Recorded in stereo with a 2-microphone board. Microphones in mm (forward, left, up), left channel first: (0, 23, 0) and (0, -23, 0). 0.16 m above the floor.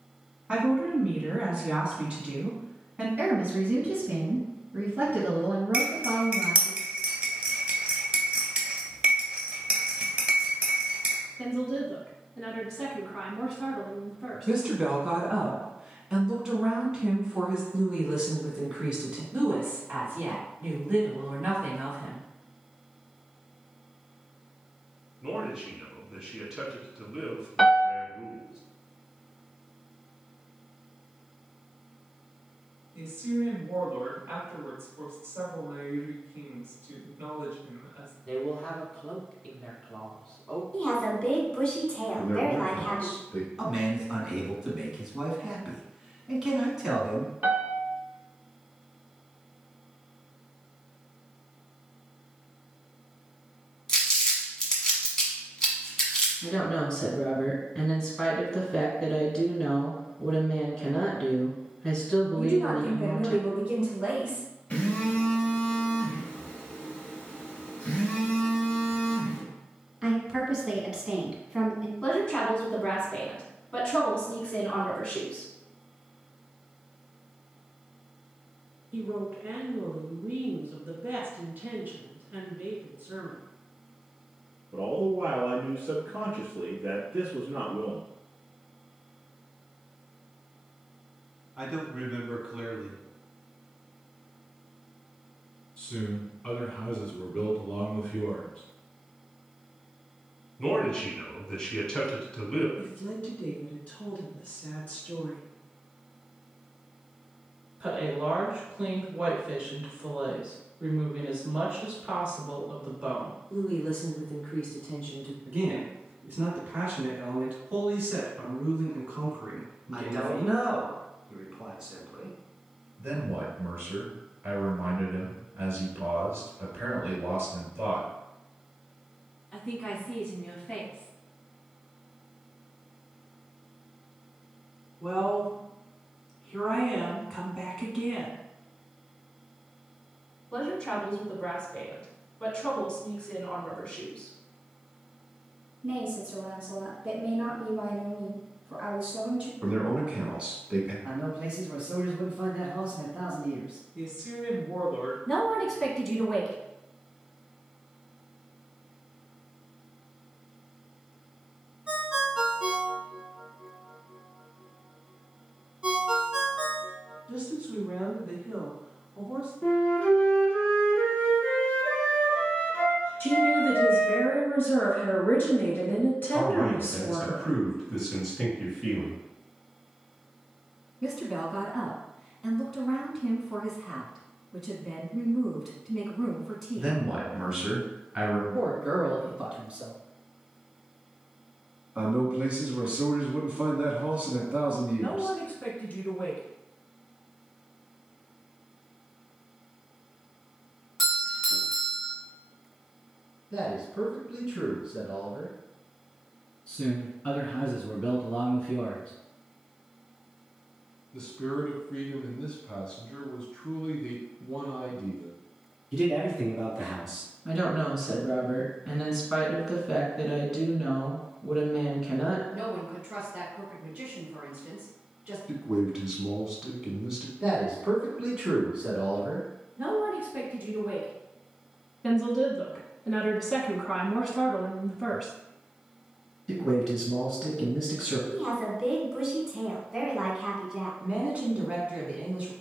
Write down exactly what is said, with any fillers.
I've ordered a meter, as you asked me to do, and Aramis resumed his pen, reflected a little, and wrote the following lines. Denzil did look, and uttered a second cry more startling than the first. Mister Bell got up, and looked around him, for his Louis listened with increased attention. Louis, as yet, knew little or nothing of him. Nor did she know that she attempted to live by grand rules. The Assyrian warlord afterwards forced several Nairi kings to acknowledge him as... They will have a cloak in their claws. Oh. He has a big bushy tail, very like happy. A man is unable to make his wife happy. And can I tell him? I don't know, said Robert, and in spite of the fact that I do know what a man cannot do, I still believe in him. You do not think that Millie will begin to lace? I purposely abstained from it. Pleasure travels with the brass band, but trouble sneaks in on rubber shoes. He wrote annually reams of the best intentions and vapid sermons. But all the while I knew subconsciously that this was not Wilma. I don't remember clearly. Soon, other houses were built along the fjords. Nor did she know that she attempted to live. He fled to David and told him the sad story. Cut a large, cleaned whitefish into fillets, removing as much as possible of the bone. Louis listened with increased attention to... Again, it's not the passionate element wholly set on ruling and conquering. I don't know, he replied simply. Then what, Mercer? I reminded him as he paused, apparently lost in thought. I think I see it in your face. Well, here I am, come back again. Pleasure travels with the brass band, but trouble sneaks in on rubber shoes. Nay, said Sir Lancelot, that may not be mine only, for I was so intrigued. From their own accounts, they... I know places where soldiers wouldn't find that house in a thousand years. The Assyrian warlord... No one expected you to wake. Just as we rounded the hill, a horse... She knew that his very reserve had originated in a tenderness for her. Approved this instinctive feeling. Mister Bell got up and looked around him for his hat, which had been removed to make room for tea. Then what, Mercer? I re- Poor girl, he thought to himself. I know places where soldiers wouldn't find that house in a thousand years. No one expected you to wake. That is perfectly true, said Oliver. Soon, other houses were built along the fjords. The spirit of freedom in this passenger was truly the one idea. You did everything about the house. I don't know, said Robert, and in spite of the fact that I do know what a man cannot... No one could trust that crooked magician, for instance. Just... Dick waved his small stick and mystic... That is perfectly true, said Oliver. No one expected you to wake. Denzil did look, and uttered a second cry more startling than the first. Dick waved his small stick in mystic circle. He has a big bushy tail, very like Happy Jack. Managing director of the English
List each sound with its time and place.
0.5 s a woman speaking: 25° right (ahead or behind), 1.5 m
3.2 s a woman speaking: 40° right (ahead or behind), 1.6 m
5.7 s cutlery clinking: 35° right (ahead or behind), 1.5 m
11.4 s a woman speaking: 5° left (ahead or behind), 1.6 m
14.5 s a woman speaking: 15° right (ahead or behind), 1.2 m
17.7 s a woman speaking: 20° right (ahead or behind), 1.4 m
19.3 s a woman speaking: 35° right (ahead or behind), 1.8 m
25.2 s a man speaking: 10° right (ahead or behind), 1.8 m
27.6 s a piano: 5° left (ahead or behind), 0.6 m
32.9 s a woman speaking: 55° right (ahead or behind), 1.7 m
38.2 s a man speaking: 15° left (ahead or behind), 1.2 m
40.7 s a woman speaking: 20° left (ahead or behind), 1.1 m
42.2 s a man speaking: 35° left (ahead or behind), 2.0 m
43.6 s a man speaking: 10° right (ahead or behind), 1.3 m
47.4 s a piano: 50° right (ahead or behind), 0.6 m
53.9 s crumpling: 15° left (ahead or behind), 1.1 m
56.4 s a woman speaking: 5° left (ahead or behind), 1.1 m
62.4 s a woman speaking: 20° right (ahead or behind), 1.3 m
64.7 s a phone buzzing: 35° left (ahead or behind), 2 m
70.0 s a woman speaking: 15° right (ahead or behind), 1.0 m
72.0 s a woman speaking: 25° left (ahead or behind), 1.1 m
78.9 s a woman speaking: 45° right (ahead or behind), 1.5 m
84.7 s a man speaking: 40° right (ahead or behind), 1.3 m
91.6 s a man speaking: 5° right (ahead or behind), 1.0 m
95.8 s a man speaking: 20° left (ahead or behind), 1.5 m
100.6 s a man speaking: 15° left (ahead or behind), 1.1 m
102.8 s a woman speaking: 35° left (ahead or behind), 1.7 m
107.8 s a woman speaking: 30° right (ahead or behind), 1.7 m
113.5 s a woman speaking: 25° left (ahead or behind), 1.9 m
115.5 s a man speaking: 35° right (ahead or behind), 2.0 m
119.9 s a man speaking: 15° right (ahead or behind), 1.6 m
123.0 s a man speaking: 55° right (ahead or behind), 1.8 m
129.5 s a woman speaking: 5° left (ahead or behind), 1.5 m
135.0 s a woman speaking: centre (ahead or behind), 1.5 m
140.5 s a woman speaking: 20° left (ahead or behind), 1.1 m
145.8 s a woman speaking: 35° right (ahead or behind), 2.0 m
149.6 s a man speaking: 25° right (ahead or behind), 1.2 m
151.0 s a man speaking: 25° right (ahead or behind), 1.1 m
153.9 s a woman speaking: 15° right (ahead or behind), 1.1 m
155.3 s a man speaking: 5° left (ahead or behind), 1.3 m
161.9 s a ringtone: 20° right (ahead or behind), 0.7 m
167.3 s a woman speaking: 25° right (ahead or behind), 1.4 m
169.6 s a flute: 30° left (ahead or behind), 1.1 m
173.2 s a woman speaking: 50° left (ahead or behind), 2 m
176.3 s a man speaking: 5° right (ahead or behind), 1.8 m
181.0 s a woman speaking: centre (ahead or behind), 1.2 m
186.8 s a man speaking: 20° right (ahead or behind), 1.8 m
188.5 s a man speaking: 25° right (ahead or behind), 1.2 m
191.9 s a man speaking: 30° right (ahead or behind), 1.2 m
195.0 s a man speaking: 40° left (ahead or behind), 1.5 m
201.0 s a doorbell: 5° right (ahead or behind), 1.9 m
203.5 s a man speaking: 25° right (ahead or behind), 2.0 m
206.7 s a man speaking: 25° left (ahead or behind), 1.7 m
211.1 s a man speaking: 20° left (ahead or behind), 1.4 m
215.9 s a man speaking: centre (ahead or behind), 1.7 m
217.4 s a woman speaking: centre (ahead or behind), 1.5 m
222.5 s a woman speaking: 35° right (ahead or behind), 1.8 m
225.5 s a man speaking: 15° right (ahead or behind), 1.0 m
227.4 s a man speaking: 20° right (ahead or behind), 1.2 m
229.8 s a man speaking: 40° right (ahead or behind), 1.9 m
232.0 s a woman speaking: centre (ahead or behind), 1.1 m
236.5 s a man speaking: 5° right (ahead or behind), 1.4 m
238.3 s a woman speaking: 15° right (ahead or behind), 1.2 m
241.0 s a woman speaking: 30° right (ahead or behind), 1.4 m